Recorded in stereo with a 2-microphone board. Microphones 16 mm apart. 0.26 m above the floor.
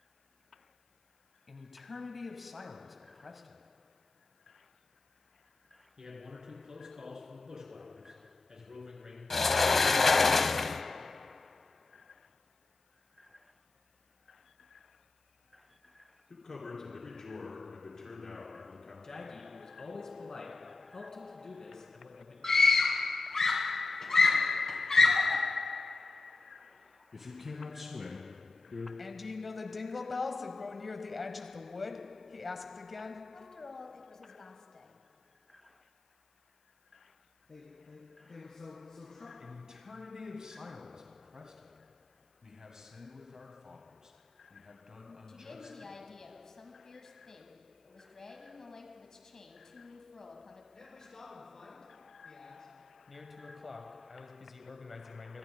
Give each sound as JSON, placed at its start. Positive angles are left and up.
{"t": 1.5, "sound": "a man speaking", "side_deg": -5, "distance_m": 1.3}
{"t": 6.0, "sound": "a man speaking", "side_deg": -40, "distance_m": 3.5}
{"t": 9.3, "sound": "a sliding door", "side_deg": 10, "distance_m": 0.5}
{"t": 16.3, "sound": "a man speaking", "side_deg": 40, "distance_m": 3.5}
{"t": 19.0, "sound": "a man speaking", "side_deg": 45, "distance_m": 3.0}
{"t": 22.4, "sound": "a scream", "side_deg": 35, "distance_m": 2.5}
{"t": 27.1, "sound": "a man speaking", "side_deg": -10, "distance_m": 1.7}
{"t": 29.0, "sound": "a woman speaking", "side_deg": -5, "distance_m": 1.0}
{"t": 33.3, "sound": "a woman speaking", "side_deg": 35, "distance_m": 1.0}
{"t": 37.5, "sound": "a man speaking", "side_deg": 45, "distance_m": 3.0}
{"t": 39.4, "sound": "a man speaking", "side_deg": -50, "distance_m": 2.0}
{"t": 42.4, "sound": "a man speaking", "side_deg": -40, "distance_m": 2.0}
{"t": 45.3, "sound": "a woman speaking", "side_deg": 35, "distance_m": 1.5}
{"t": 50.8, "sound": "a man speaking", "side_deg": 50, "distance_m": 4.5}
{"t": 53.1, "sound": "a man speaking", "side_deg": -10, "distance_m": 1.0}